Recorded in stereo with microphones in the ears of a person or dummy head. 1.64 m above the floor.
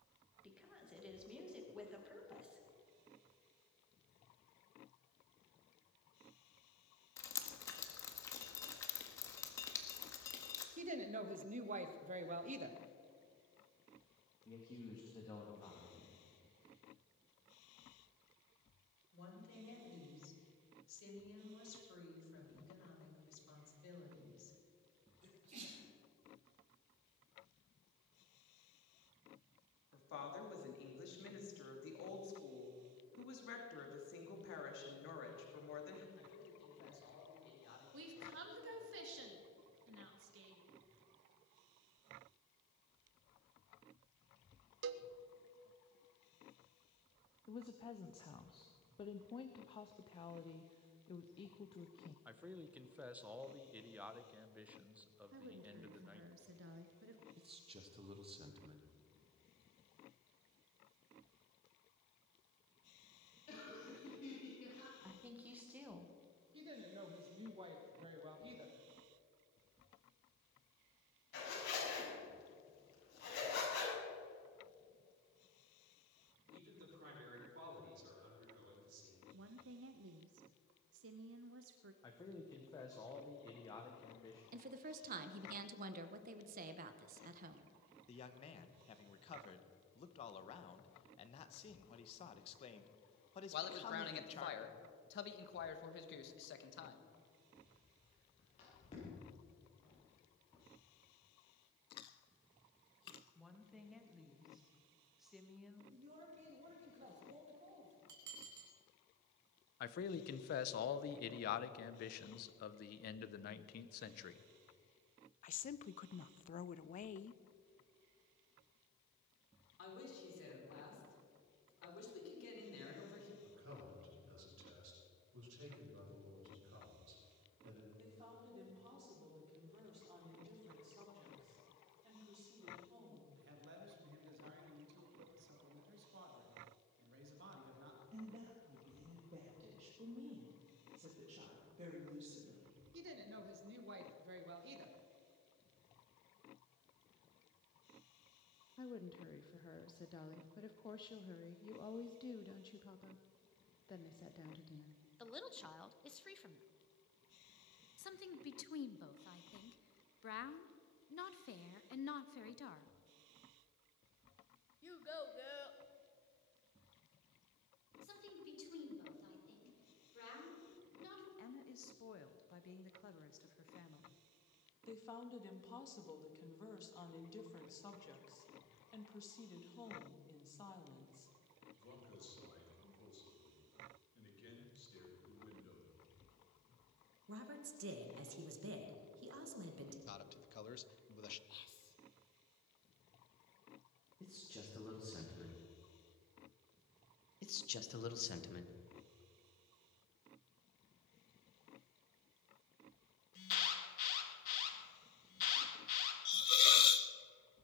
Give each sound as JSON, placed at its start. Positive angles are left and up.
{"t": 0.4, "sound": "a woman speaking", "side_deg": -10, "distance_m": 2.5}
{"t": 7.2, "sound": "dripping", "side_deg": 15, "distance_m": 1.7}
{"t": 10.8, "sound": "a woman speaking", "side_deg": -40, "distance_m": 1.0}
{"t": 14.4, "sound": "a man speaking", "side_deg": 20, "distance_m": 2.5}
{"t": 19.1, "sound": "a woman speaking", "side_deg": 75, "distance_m": 7.5}
{"t": 25.2, "sound": "a sneeze", "side_deg": -40, "distance_m": 5.5}
{"t": 29.9, "sound": "a woman speaking", "side_deg": 70, "distance_m": 2.5}
{"t": 36.2, "sound": "a man speaking", "side_deg": 65, "distance_m": 4.5}
{"t": 37.9, "sound": "a woman speaking", "side_deg": -75, "distance_m": 2.0}
{"t": 44.8, "sound": "a cowbell", "side_deg": -65, "distance_m": 0.6}
{"t": 47.5, "sound": "a woman speaking", "side_deg": 30, "distance_m": 0.7}
{"t": 52.2, "sound": "a man speaking", "side_deg": -10, "distance_m": 0.9}
{"t": 55.3, "sound": "a woman speaking", "side_deg": -70, "distance_m": 1.0}
{"t": 57.4, "sound": "a man speaking", "side_deg": -30, "distance_m": 1.3}
{"t": 63.5, "sound": "laughter", "side_deg": 45, "distance_m": 4.0}
{"t": 65.0, "sound": "a woman speaking", "side_deg": -5, "distance_m": 1.4}
{"t": 66.5, "sound": "a woman speaking", "side_deg": -30, "distance_m": 2.0}
{"t": 71.3, "sound": "a zipper", "side_deg": 65, "distance_m": 7.5}
{"t": 76.5, "sound": "a man speaking", "side_deg": -55, "distance_m": 7.0}
{"t": 79.3, "sound": "a woman speaking", "side_deg": -75, "distance_m": 0.7}
{"t": 82.0, "sound": "a man speaking", "side_deg": 20, "distance_m": 1.4}
{"t": 84.5, "sound": "a woman speaking", "side_deg": -55, "distance_m": 1.0}
{"t": 88.1, "sound": "a man speaking", "side_deg": 35, "distance_m": 1.3}
{"t": 93.5, "sound": "a man speaking", "side_deg": 65, "distance_m": 1.7}
{"t": 97.6, "sound": "footsteps", "side_deg": 45, "distance_m": 6.5}
{"t": 101.9, "sound": "chewing", "side_deg": 30, "distance_m": 0.9}
{"t": 103.3, "sound": "a woman speaking", "side_deg": 0, "distance_m": 1.6}
{"t": 105.9, "sound": "a man speaking", "side_deg": -35, "distance_m": 3.0}
{"t": 108.1, "sound": "dishes clattering", "side_deg": -65, "distance_m": 2.5}
{"t": 109.8, "sound": "a man speaking", "side_deg": 55, "distance_m": 0.9}
{"t": 115.4, "sound": "a woman speaking", "side_deg": 45, "distance_m": 0.6}
{"t": 119.8, "sound": "a man speaking", "side_deg": 85, "distance_m": 6.0}
{"t": 123.4, "sound": "a man speaking", "side_deg": -80, "distance_m": 6.0}
{"t": 128.0, "sound": "a woman speaking", "side_deg": -25, "distance_m": 4.5}
{"t": 133.4, "sound": "a man speaking", "side_deg": -70, "distance_m": 2.0}
{"t": 138.1, "sound": "a woman speaking", "side_deg": -40, "distance_m": 2.5}
{"t": 142.9, "sound": "a woman speaking", "side_deg": -70, "distance_m": 1.6}
{"t": 148.8, "sound": "a woman speaking", "side_deg": 25, "distance_m": 0.6}
{"t": 155.2, "sound": "a woman speaking", "side_deg": 5, "distance_m": 0.8}
{"t": 158.0, "sound": "a woman speaking", "side_deg": 60, "distance_m": 0.7}
{"t": 164.8, "sound": "a child speaking", "side_deg": 10, "distance_m": 1.0}
{"t": 168.0, "sound": "a woman speaking", "side_deg": 50, "distance_m": 5.5}
{"t": 171.4, "sound": "a woman speaking", "side_deg": 65, "distance_m": 0.9}
{"t": 174.9, "sound": "a woman speaking", "side_deg": 20, "distance_m": 2.0}
{"t": 181.8, "sound": "a man speaking", "side_deg": 70, "distance_m": 3.5}
{"t": 187.3, "sound": "a woman speaking", "side_deg": -75, "distance_m": 1.8}
{"t": 190.1, "sound": "a man speaking", "side_deg": 50, "distance_m": 0.9}
{"t": 191.5, "sound": "whispering", "side_deg": 20, "distance_m": 0.5}
{"t": 194.2, "sound": "a man speaking", "side_deg": 10, "distance_m": 2.5}
{"t": 197.4, "sound": "a man speaking", "side_deg": 55, "distance_m": 1.4}
{"t": 203.3, "sound": "an alarm", "side_deg": 50, "distance_m": 2.0}
{"t": 206.2, "sound": "a hiss", "side_deg": 30, "distance_m": 0.5}